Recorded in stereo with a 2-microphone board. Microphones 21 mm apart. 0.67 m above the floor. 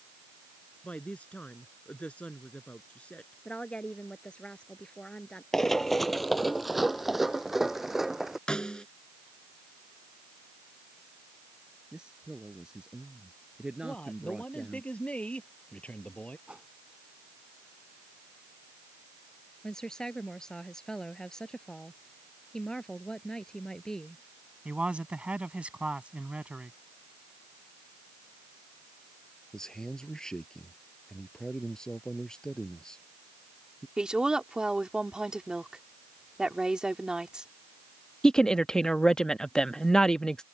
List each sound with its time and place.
0.8 s a woman speaking: 80° left
3.5 s a woman speaking: 50° left (ahead or behind)
5.5 s running footsteps: 20° left (ahead or behind); by 8.4 s 15° right (ahead or behind)
8.5 s a snare drum: 35° left (ahead or behind)
11.9 s a woman speaking: 45° right (ahead or behind)
13.8 s a man speaking: 65° left (ahead or behind)
16.5 s a whoosh: 55° right (ahead or behind)
19.6 s a woman speaking: 25° left (ahead or behind)
24.6 s a man speaking: 65° right (ahead or behind)
29.5 s a man speaking: 30° left (ahead or behind)
34.0 s a woman speaking: 40° right (ahead or behind)
38.2 s a woman speaking: 30° left (ahead or behind)